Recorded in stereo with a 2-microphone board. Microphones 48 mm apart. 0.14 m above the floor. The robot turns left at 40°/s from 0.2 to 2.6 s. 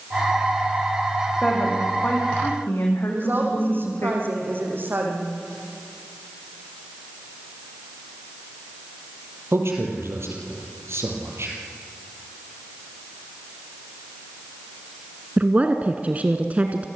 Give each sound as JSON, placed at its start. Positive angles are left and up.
{"t": 1.4, "sound": "a woman speaking", "azimuth_deg": 165, "distance_m": 6.0}
{"t": 3.1, "sound": "a woman speaking", "side_deg": -45, "distance_m": 6.0}
{"t": 9.5, "sound": "a man speaking", "side_deg": -65, "distance_m": 5.0}
{"t": 15.4, "sound": "a woman speaking", "side_deg": -35, "distance_m": 1.3}